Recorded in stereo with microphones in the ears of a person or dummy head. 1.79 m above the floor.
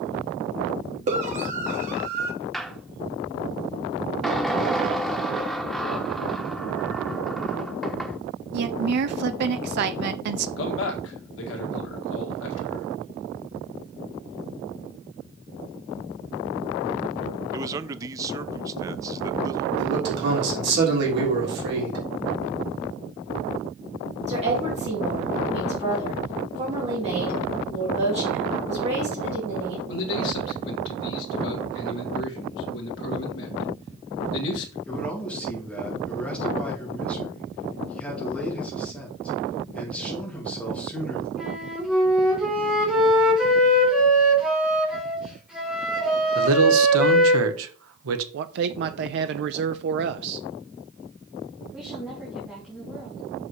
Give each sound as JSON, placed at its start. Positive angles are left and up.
{"t": 1.1, "sound": "a scream", "side_deg": -35, "distance_m": 3.5}
{"t": 2.5, "sound": "a squeak", "side_deg": 0, "distance_m": 1.1}
{"t": 8.5, "sound": "a woman speaking", "side_deg": -60, "distance_m": 0.6}
{"t": 10.6, "sound": "a man speaking", "side_deg": 75, "distance_m": 1.8}
{"t": 17.5, "sound": "a man speaking", "side_deg": -20, "distance_m": 0.6}
{"t": 19.8, "sound": "a man speaking", "side_deg": -60, "distance_m": 3.5}
{"t": 24.3, "sound": "a woman speaking", "side_deg": -35, "distance_m": 4.0}
{"t": 29.9, "sound": "a man speaking", "side_deg": 65, "distance_m": 1.5}
{"t": 34.9, "sound": "a man speaking", "side_deg": 10, "distance_m": 3.0}
{"t": 41.4, "sound": "a flute", "side_deg": 0, "distance_m": 3.5}
{"t": 46.4, "sound": "a man speaking", "side_deg": -80, "distance_m": 1.3}
{"t": 48.3, "sound": "a man speaking", "side_deg": -65, "distance_m": 0.5}
{"t": 51.7, "sound": "a woman speaking", "side_deg": -5, "distance_m": 2.5}